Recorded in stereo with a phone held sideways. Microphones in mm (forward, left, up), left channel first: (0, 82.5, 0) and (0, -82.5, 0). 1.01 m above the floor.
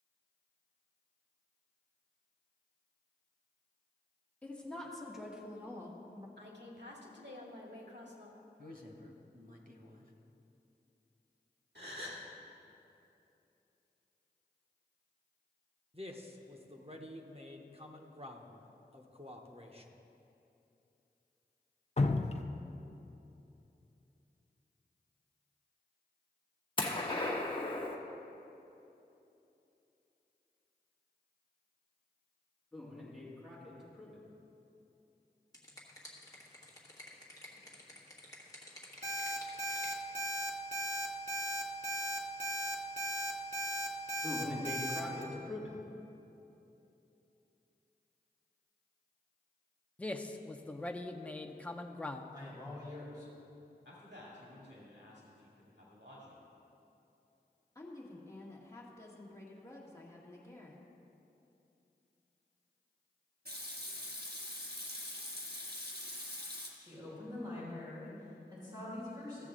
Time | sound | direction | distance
4.4 | a woman speaking | 10° left (ahead or behind) | 1.7 m
6.4 | a woman speaking | 85° right | 1.7 m
8.6 | a man speaking | 55° right (ahead or behind) | 1.2 m
11.8 | a gasp | 75° right (ahead or behind) | 1.6 m
15.9 | a man speaking | 35° right (ahead or behind) | 0.8 m
22.0 | dripping | 40° left (ahead or behind) | 0.5 m
26.8 | a gunshot | 30° left (ahead or behind) | 1.0 m
32.7 | a man speaking | centre (ahead or behind) | 2.5 m
35.5 | a finger snap | 20° left (ahead or behind) | 1.4 m
39.0 | an alarm clock | 40° right (ahead or behind) | 1.2 m
44.2 | a man speaking | 5° right (ahead or behind) | 2 m
50.0 | a man speaking | 10° left (ahead or behind) | 0.5 m
52.3 | a man speaking | 20° right (ahead or behind) | 3 m
53.9 | a man speaking | 85° right | 2.0 m
57.8 | a woman speaking | 20° left (ahead or behind) | 1.7 m
63.5 | a running tap | 65° right (ahead or behind) | 1.2 m
66.8 | a woman speaking | 25° right (ahead or behind) | 3.5 m